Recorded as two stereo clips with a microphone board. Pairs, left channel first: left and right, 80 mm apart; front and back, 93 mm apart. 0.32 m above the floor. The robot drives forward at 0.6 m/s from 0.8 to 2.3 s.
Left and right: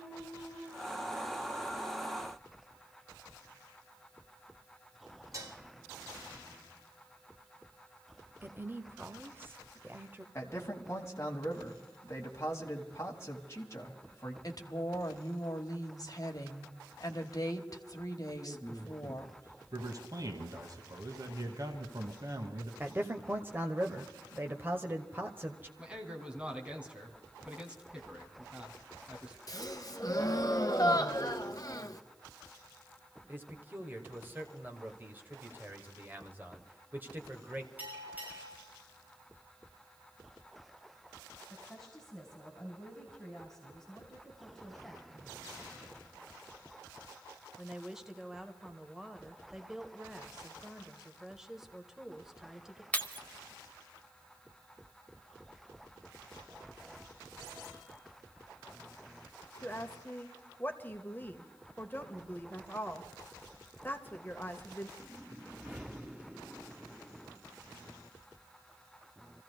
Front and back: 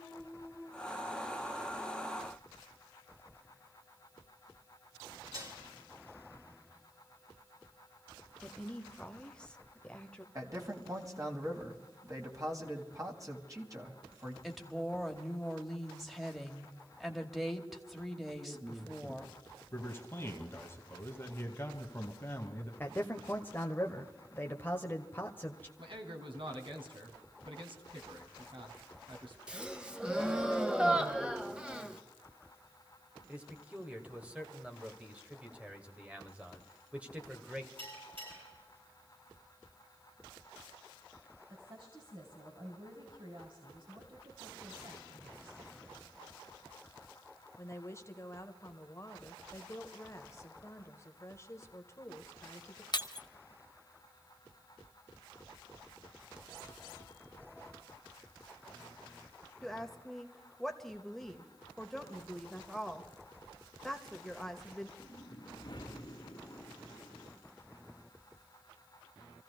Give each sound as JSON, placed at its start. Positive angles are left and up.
{"t": 5.3, "sound": "dishes clattering", "azimuth_deg": -135, "distance_m": 4.0}
{"t": 8.4, "sound": "a woman speaking", "azimuth_deg": -70, "distance_m": 0.9}
{"t": 10.3, "sound": "a man speaking", "azimuth_deg": 135, "distance_m": 2.5}
{"t": 14.4, "sound": "a woman speaking", "azimuth_deg": 95, "distance_m": 1.4}
{"t": 18.3, "sound": "a man speaking", "azimuth_deg": -140, "distance_m": 5.0}
{"t": 19.7, "sound": "a man speaking", "azimuth_deg": -60, "distance_m": 1.7}
{"t": 22.8, "sound": "a man speaking", "azimuth_deg": -50, "distance_m": 1.1}
{"t": 25.8, "sound": "a man speaking", "azimuth_deg": -165, "distance_m": 2.5}
{"t": 29.5, "sound": "a gasp", "azimuth_deg": 105, "distance_m": 1.0}
{"t": 33.3, "sound": "a man speaking", "azimuth_deg": -120, "distance_m": 1.6}
{"t": 37.8, "sound": "a bell", "azimuth_deg": -160, "distance_m": 9.0}
{"t": 41.5, "sound": "a woman speaking", "azimuth_deg": 170, "distance_m": 3.0}
{"t": 47.6, "sound": "a woman speaking", "azimuth_deg": -10, "distance_m": 1.3}
{"t": 52.9, "sound": "breaking glass", "azimuth_deg": 20, "distance_m": 1.0}
{"t": 59.6, "sound": "a woman speaking", "azimuth_deg": 85, "distance_m": 1.4}
{"t": 65.0, "sound": "a whoosh", "azimuth_deg": -20, "distance_m": 2.0}